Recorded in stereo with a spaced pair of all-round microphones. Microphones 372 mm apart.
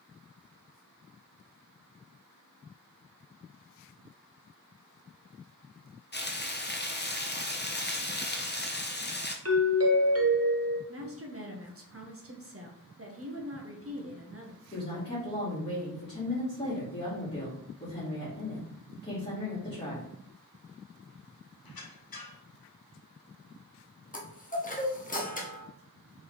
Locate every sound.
6.1 s frying: 30° left (ahead or behind), 0.6 m
9.4 s a doorbell: 40° right (ahead or behind), 0.9 m
10.9 s a woman speaking: 35° right (ahead or behind), 0.7 m
14.7 s a woman speaking: 30° left (ahead or behind), 1.8 m
21.6 s a squeak: 70° left (ahead or behind), 0.6 m
24.1 s a chime: 20° left (ahead or behind), 0.7 m